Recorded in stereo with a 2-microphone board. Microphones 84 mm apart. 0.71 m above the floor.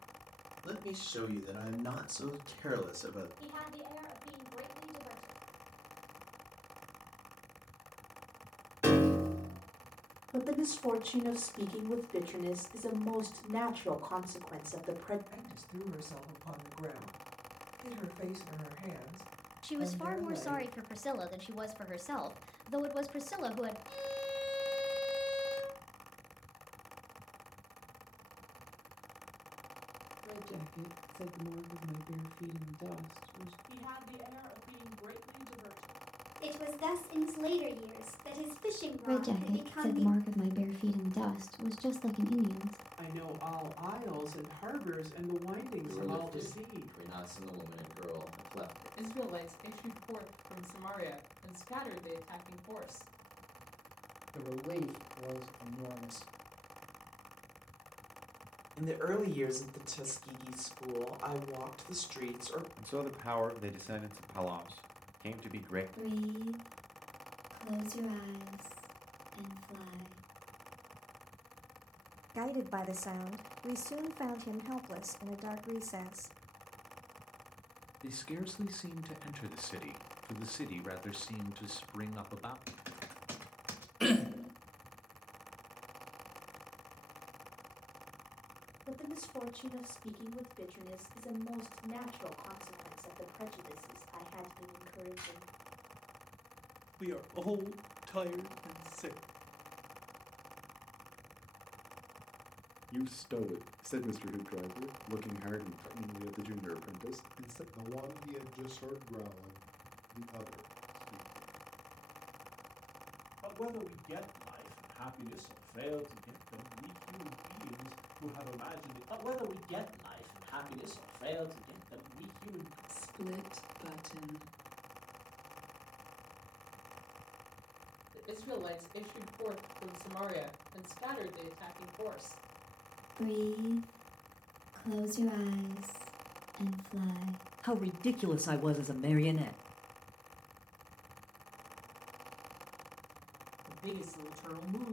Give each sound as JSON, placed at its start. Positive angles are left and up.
{"t": 0.6, "sound": "a man speaking", "side_deg": -70, "distance_m": 2.0}
{"t": 3.4, "sound": "a woman speaking", "side_deg": -55, "distance_m": 2.0}
{"t": 8.8, "sound": "a piano", "side_deg": -30, "distance_m": 1.4}
{"t": 10.3, "sound": "a woman speaking", "side_deg": -25, "distance_m": 1.8}
{"t": 15.3, "sound": "a woman speaking", "side_deg": -20, "distance_m": 2.5}
{"t": 19.6, "sound": "a woman speaking", "side_deg": 0, "distance_m": 0.6}
{"t": 23.9, "sound": "a violin", "side_deg": -85, "distance_m": 2.5}
{"t": 30.2, "sound": "a woman speaking", "side_deg": 25, "distance_m": 1.3}
{"t": 33.7, "sound": "a woman speaking", "side_deg": -35, "distance_m": 2.0}
{"t": 36.4, "sound": "a woman speaking", "side_deg": -25, "distance_m": 2.0}
{"t": 39.1, "sound": "a woman speaking", "side_deg": 5, "distance_m": 0.6}
{"t": 43.0, "sound": "a woman speaking", "side_deg": -50, "distance_m": 1.5}
{"t": 45.9, "sound": "a man speaking", "side_deg": -60, "distance_m": 1.4}
{"t": 48.8, "sound": "a woman speaking", "side_deg": 30, "distance_m": 1.2}
{"t": 54.3, "sound": "a man speaking", "side_deg": 0, "distance_m": 1.2}
{"t": 58.8, "sound": "a woman speaking", "side_deg": -5, "distance_m": 1.7}
{"t": 62.8, "sound": "a man speaking", "side_deg": -20, "distance_m": 0.6}
{"t": 65.9, "sound": "a woman speaking", "side_deg": -60, "distance_m": 2.0}
{"t": 72.3, "sound": "a woman speaking", "side_deg": -35, "distance_m": 0.5}
{"t": 78.0, "sound": "a man speaking", "side_deg": 15, "distance_m": 0.6}
{"t": 82.7, "sound": "typing on a keyboard", "side_deg": -25, "distance_m": 0.6}
{"t": 84.0, "sound": "throat clearing", "side_deg": 0, "distance_m": 0.6}
{"t": 88.9, "sound": "a woman speaking", "side_deg": 15, "distance_m": 1.2}
{"t": 95.2, "sound": "a camera shutter", "side_deg": -25, "distance_m": 2.5}
{"t": 97.0, "sound": "a man speaking", "side_deg": -5, "distance_m": 0.7}
{"t": 102.9, "sound": "a man speaking", "side_deg": 5, "distance_m": 0.5}
{"t": 107.7, "sound": "a man speaking", "side_deg": 5, "distance_m": 0.8}
{"t": 113.4, "sound": "a man speaking", "side_deg": 30, "distance_m": 1.2}
{"t": 119.1, "sound": "a man speaking", "side_deg": -65, "distance_m": 2.5}
{"t": 122.9, "sound": "a woman speaking", "side_deg": -10, "distance_m": 1.8}
{"t": 128.1, "sound": "a woman speaking", "side_deg": -60, "distance_m": 1.8}
{"t": 133.2, "sound": "a woman speaking", "side_deg": -65, "distance_m": 1.5}
{"t": 137.6, "sound": "a man speaking", "side_deg": 15, "distance_m": 0.5}
{"t": 143.7, "sound": "a woman speaking", "side_deg": -40, "distance_m": 1.0}